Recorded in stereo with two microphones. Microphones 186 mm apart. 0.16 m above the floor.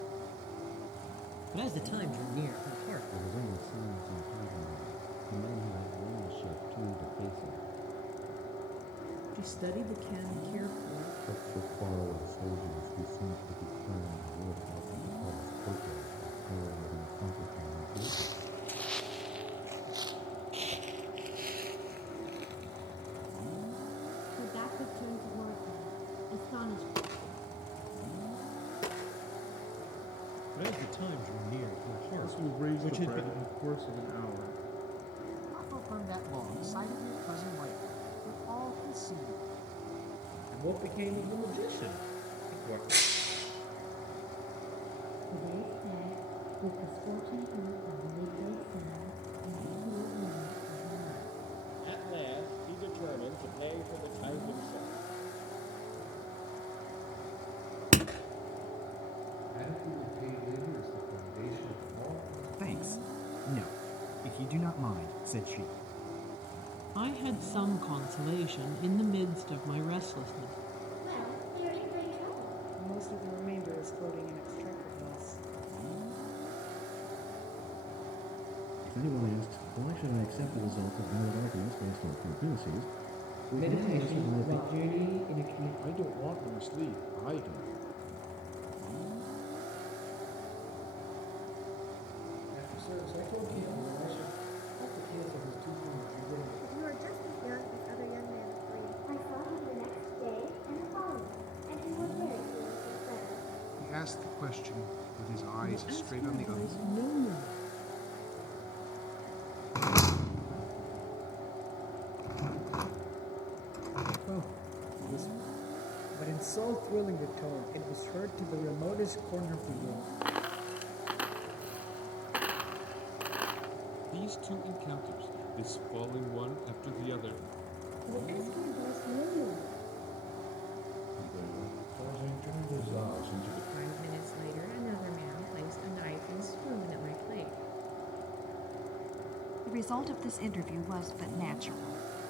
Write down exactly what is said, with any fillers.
But as the time drew near, her heart... There was only silence and pondering. The men who had worn the ship turned to face it. She studied the cannon carefully. Except for quarrel of soldiers who seemed to be clearing the wood out of the public courtyard, or in front of them in groups. Her back was turned toward them, astonished. But as the time drew near, her heart, which had been in the course of an hour, not from that long, sighted your cousin Michael, with all his secret. And what became of the magician? What? The day set with the scorching heat of the midday sun and the cool wind of the night. At last, he determined to pay for the kite himself. Thanks. No, if you do not mind, said she. I had some consolation in the midst of my restlessness. Well, they are in great trouble. Most of the remainder is floating in extractors. If anyone asks, why should I accept the result of valid arguments based on hypotheses? Meditation, the journey in a dream. I don't want no sleep. I don't. So I told Caleb that I should help the kids of his two friends. You are just as young as other young men of three. I saw him the next day and the following, and he was very serious and sad. He asked the question with his eyes straight on the others. No, no. Oh, this one. But in so thrilling a tone, it was heard to the remotest corner of the room. These two encounters, this falling one after the other. Will ask my voice no more. Five minutes later, another man placed a knife and spoon at my plate. The result of this interview was but natural.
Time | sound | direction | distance
1.5 | a man speaking | 30° right (ahead or behind) | 1.4 m
3.1 | a man speaking | 30° left (ahead or behind) | 2 m
9.3 | a woman speaking | 50° right (ahead or behind) | 2 m
11.3 | a man speaking | 15° right (ahead or behind) | 5 m
17.9 | footsteps | 25° left (ahead or behind) | 1.9 m
24.4 | a woman speaking | 30° left (ahead or behind) | 1.8 m
26.9 | hammering | 20° left (ahead or behind) | 9 m
30.6 | a man speaking | 50° left (ahead or behind) | 2 m
32.2 | a man speaking | 15° left (ahead or behind) | 2.5 m
35.5 | a man speaking | 20° right (ahead or behind) | 1.1 m
40.5 | a man speaking | 55° right (ahead or behind) | 3 m
42.9 | breaking glass | 65° right (ahead or behind) | 5 m
45.3 | a woman speaking | 65° right (ahead or behind) | 5 m
51.8 | a man speaking | 30° left (ahead or behind) | 3 m
57.9 | a door slam | 40° right (ahead or behind) | 1.4 m
59.5 | a man speaking | 65° right (ahead or behind) | 6.5 m
62.6 | a man speaking | 10° right (ahead or behind) | 1.2 m
67.0 | a woman speaking | 35° right (ahead or behind) | 1.4 m
71.0 | a woman speaking | 80° right | 6.5 m
72.8 | a woman speaking | 5° right (ahead or behind) | 4 m
78.8 | a man speaking | 50° right (ahead or behind) | 2 m
83.6 | a woman speaking | 65° right (ahead or behind) | 5 m
85.8 | a man speaking | 5° left (ahead or behind) | 4.5 m
92.5 | a man speaking | 75° right (ahead or behind) | 8 m
96.6 | a woman speaking | 15° right (ahead or behind) | 2 m
99.1 | a woman speaking | 15° left (ahead or behind) | 10 m
103.8 | a man speaking | 5° left (ahead or behind) | 1.6 m
105.6 | a woman speaking | 50° left (ahead or behind) | 1.9 m
109.8 | a rattle | 20° left (ahead or behind) | 0.6 m
114.3 | a man speaking | 15° left (ahead or behind) | 2.5 m
120.2 | a dropped coin | 10° right (ahead or behind) | 0.8 m
124.1 | a man speaking | 35° left (ahead or behind) | 1.4 m
128.1 | a woman speaking | 55° right (ahead or behind) | 4.5 m
131.2 | a man speaking | 40° right (ahead or behind) | 5.5 m
133.7 | a woman speaking | 55° right (ahead or behind) | 2.5 m
139.7 | a woman speaking | 5° right (ahead or behind) | 1.3 m